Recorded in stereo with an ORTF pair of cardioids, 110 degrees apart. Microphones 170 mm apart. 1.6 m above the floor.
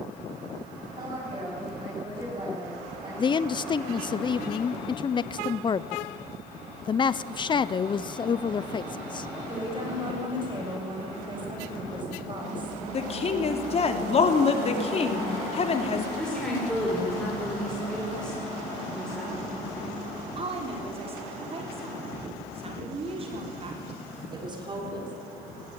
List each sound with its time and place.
0.9 s a woman speaking: 30° right, 10 m
3.2 s a man speaking: 30° left, 0.6 m
9.5 s a woman speaking: 30° right, 7 m
12.9 s a woman speaking: 35° left, 3 m
16.2 s a woman speaking: 5° left, 5.5 m
20.4 s a woman speaking: 35° right, 4.5 m
24.3 s a woman speaking: 25° right, 6 m